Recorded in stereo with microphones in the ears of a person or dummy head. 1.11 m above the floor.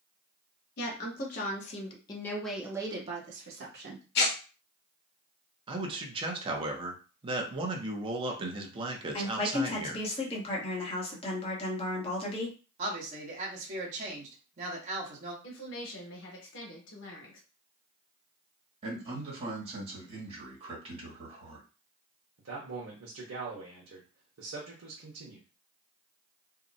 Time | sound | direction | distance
0.8 | a woman speaking | 55° left (ahead or behind) | 1.2 m
4.2 | tearing paper | 55° left (ahead or behind) | 1.1 m
5.7 | a man speaking | 30° right (ahead or behind) | 0.7 m
9.1 | a woman speaking | 30° left (ahead or behind) | 1.0 m
12.8 | a man speaking | 45° right (ahead or behind) | 1.1 m
15.4 | a woman speaking | 60° left (ahead or behind) | 1.1 m
18.8 | a man speaking | 35° right (ahead or behind) | 1.7 m
22.4 | a man speaking | 70° right (ahead or behind) | 0.8 m